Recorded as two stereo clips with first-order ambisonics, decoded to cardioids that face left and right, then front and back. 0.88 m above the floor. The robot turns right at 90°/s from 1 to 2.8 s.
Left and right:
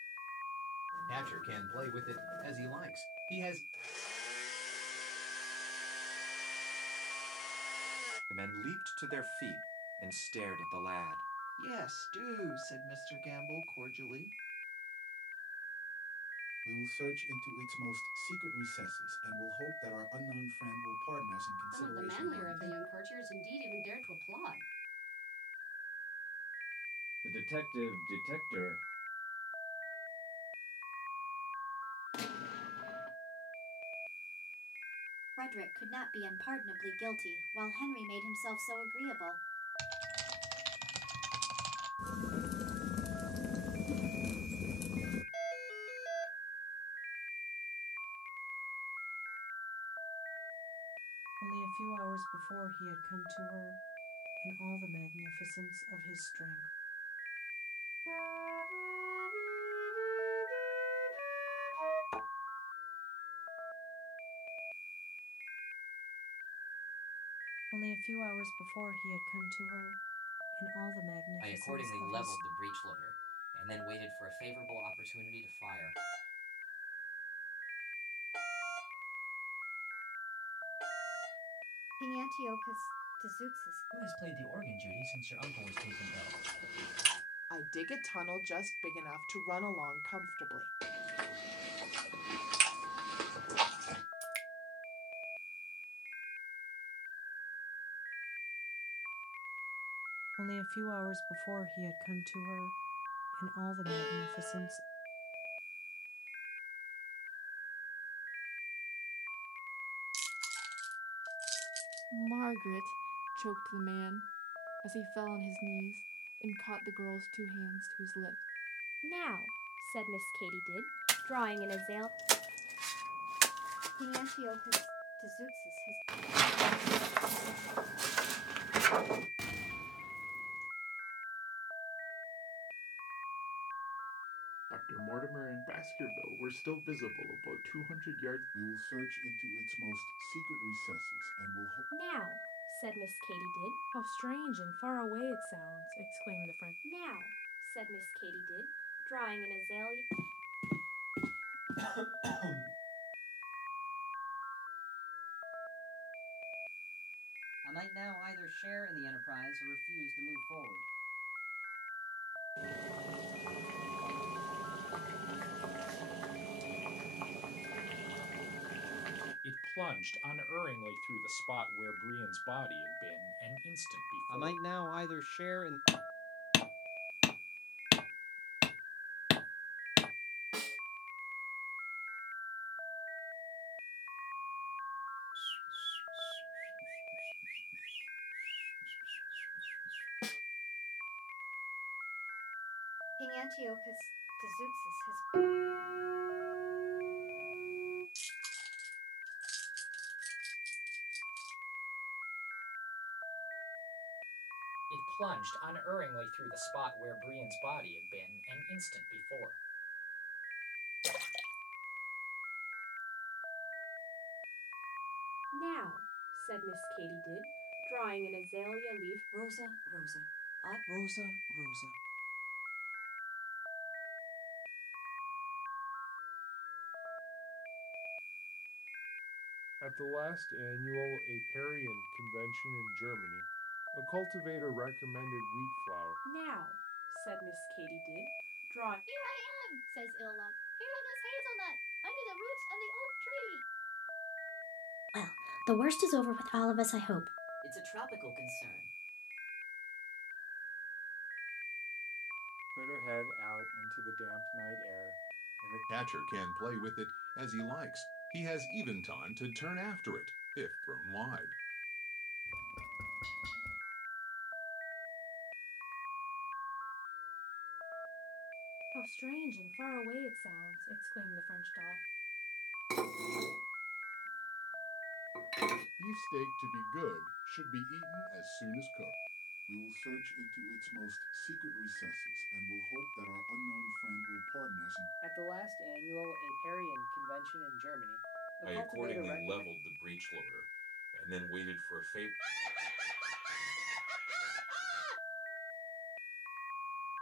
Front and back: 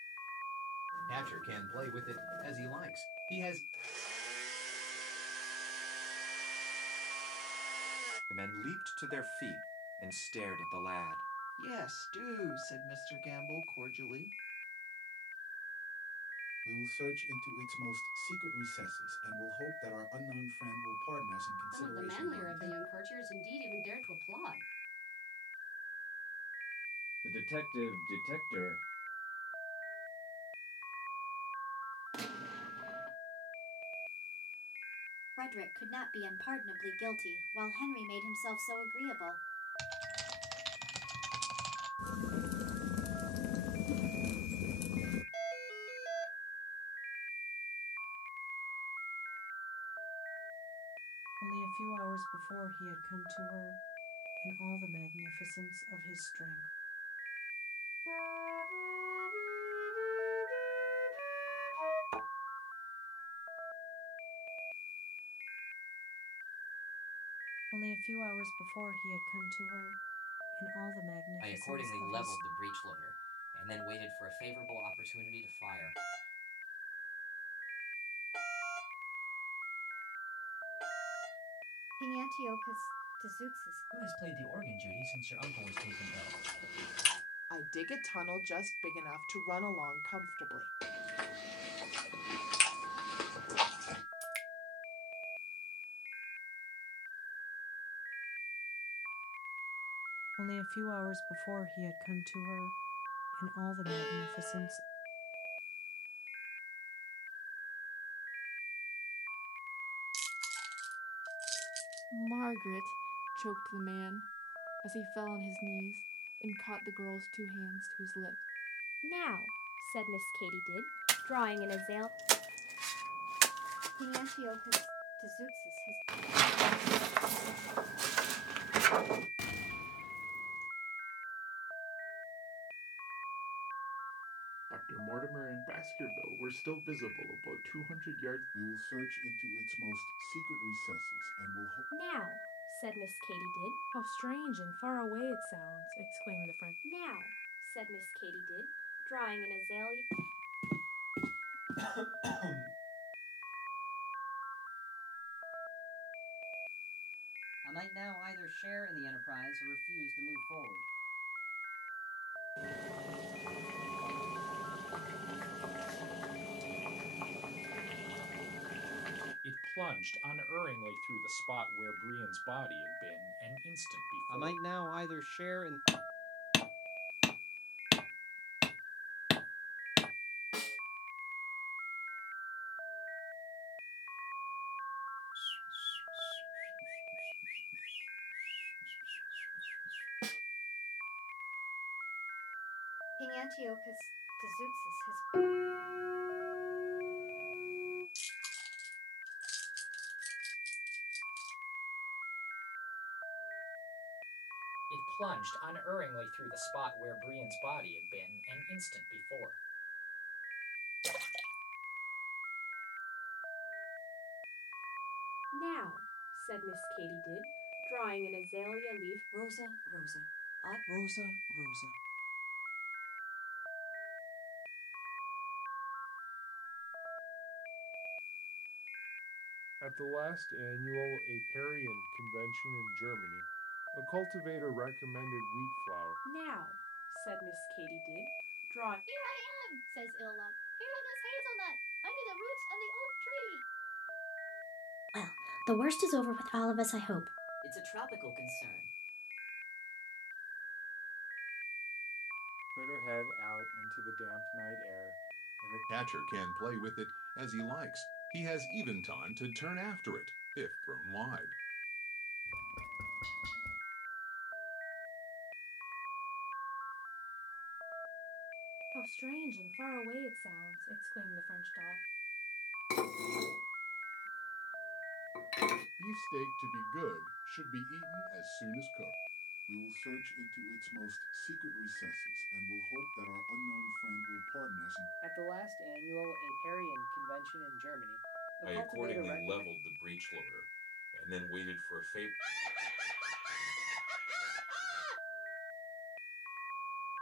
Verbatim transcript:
Hatcher can play with it as he likes. He has... The men leaped to their feet and stared at the lad. "Yes, do," said Mister Gamble cordially. "We will search into its most secret recesses, and will hope that our unknown friend will pardon us in consideration." Some of the manlier of the young courtiers indeed even dared to applaud. The detective detector. Frederick could not be unpardonably guilty, while Henry made himself so agreeable. Only a few hours before he had come to her in all the magnificence of his strength. Only a few hours before he had come to her in all the magnificence. I accordingly of leveled his... the breech loader, and then waited for a favorable opportunity to fire. King Antiochus Tezeuxis. Who has played the organ, Judy, since your uncle was taken ill? I dig a tunnel just big enough to run along comfortably. Only a few hours before he had come to her in all the magnificence. "Margaret," choked the man, as he fell on his knees and caught the girl's two hands to his lips. "Now," said Miss Katydid, drawing an exhale. "King Antiochus Tezeuxis has..." Doctor Mortimer and Baskerville were still visible about two hundred yards. "We will search into its most secret recesses, and will hope..." "Now," said Miss Katydid. "How strange and far away it sounds," exclaimed the French. "Now," said Miss Katydid, drawing an azalea. I might now either share in the enterprise or refuse to move forward. It plunged unerringly through the spot where Brienne's body had been an instant before. I might now either share in... King Antiochus Tezeuxis has... It plunged unerringly through the spot where Brienne's body had been an instant before. "Now," said Miss Katydid, drawing an azalea leaf. "Rosa, Rosa, I... Rosa, Rosa." At the last annual Apiarian convention in Germany, a cultivator recommended wheat flour. "Now," said Miss Katydid, drawing... "Here I am," says Illot. "Here in this hazelnut, under the roots of the oak tree." "Well, the worst is over with all of us, I hope." "It's a tropical concern." Put her head out into the damp night air, and the catcher can play with it as he likes. He has even time to turn after it, if thrown wide. "How strange and far away it sounds," exclaimed the French doll. "Beefsteak, to be good, should be eaten as soon as cooked. We will search into its most secret recesses, and will hope that our unknown friend will pardon us." In At the last annual Apiarian convention in Germany, I accordingly recommend- leveled the breech loader, and then waited for a favor.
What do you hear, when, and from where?
1.1 s a man speaking: 140° left, 3 m; by 3.6 s 65° right, 3 m
3.7 s a blender: 150° left, 0.7 m
8.3 s a man speaking: 85° right, 1.3 m
11.6 s a woman speaking: 40° right, 2 m
16.6 s a man speaking: 45° right, 3.5 m
21.7 s a woman speaking: 75° right, 2.5 m
27.2 s a man speaking: 40° right, 1.7 m
32.1 s a gunshot: 115° left, 0.9 m
35.4 s a woman speaking: 25° right, 1.8 m
39.8 s typing on a keyboard: 105° right, 0.5 m
42.0 s a crack: 30° left, 0.6 m
45.3 s a doorbell: 160° right, 1.3 m
51.4 s a woman speaking: 55° right, 1.9 m
58.1 s a flute: 45° right, 1.7 m
62.1 s a thud: 175° left, 1.5 m
67.7 s a woman speaking: 65° left, 0.9 m
71.4 s a man speaking: 25° right, 2.5 m
76.0 s a doorbell: 105° right, 1.5 m
82.0 s a woman speaking: 155° left, 1.2 m
83.9 s a man speaking: 60° right, 4 m
85.4 s chewing: 30° right, 3.5 m
87.5 s a woman speaking: 35° left, 0.9 m
90.8 s chewing: 55° right, 1.9 m
94.2 s dripping: 115° right, 1.1 m
100.4 s a woman speaking: 15° right, 0.5 m
103.8 s a violin: 60° right, 3 m
110.1 s chewing: 125° right, 1.3 m
112.1 s a woman speaking: 95° right, 0.7 m
119.0 s a woman speaking: 15° right, 0.6 m
121.1 s breathing: 140° right, 0.6 m
124.0 s a woman speaking: 155° left, 1.5 m
126.1 s tearing paper: 145° right, 0.6 m
129.4 s an explosion: 15° right, 0.9 m
134.7 s a man speaking: 110° left, 1.6 m
138.5 s a man speaking: 50° right, 1.8 m
141.9 s a woman speaking: 45° right, 1.4 m
143.9 s a woman speaking: 35° left, 0.7 m
146.8 s a woman speaking: 20° right, 1.7 m
150.1 s footsteps: 120° left, 0.9 m; by 152.4 s 115° right, 1.5 m
151.8 s a cough: 35° right, 4 m
157.6 s a man speaking: 95° right, 1.6 m
162.6 s boiling: 85° right, 0.8 m
169.4 s a man speaking: 120° left, 1.1 m
174.3 s a man speaking: 90° left, 0.5 m
175.9 s hammering: 60° left, 0.6 m
180.5 s a snare drum: 30° right, 3.5 m
185.3 s a bird: 25° right, 3 m
190.2 s a snare drum: 145° left, 0.7 m
193.2 s a woman speaking: 60° right, 3 m
195.3 s a piano: 50° right, 2.5 m
198.2 s chewing: 30° right, 1.8 m
204.9 s a man speaking: 55° right, 3 m
211.0 s a splash: 100° left, 0.6 m
215.5 s a woman speaking: 45° right, 3.5 m
219.3 s a woman speaking: 25° right, 2 m
220.9 s a woman speaking: 15° left, 1.0 m
229.8 s a man speaking: 175° right, 0.8 m
236.2 s a woman speaking: 55° right, 1.9 m
239.1 s a woman speaking: 165° right, 1.5 m
245.1 s a woman speaking: 75° left, 1.1 m
247.6 s a man speaking: 30° right, 2 m
252.8 s a man speaking: 70° right, 1.4 m
255.9 s a man speaking: 150° right, 0.9 m
262.5 s tapping: 30° left, 0.8 m
268.9 s a woman speaking: 110° left, 1.2 m
272.9 s dishes clattering: 20° right, 1.1 m
276.0 s a man speaking: 100° left, 1.1 m
279.7 s a man speaking: 40° right, 1.6 m
285.2 s a man speaking: 175° left, 1.1 m
288.6 s a man speaking: 40° right, 3.5 m
292.4 s laughter: 45° right, 3.5 m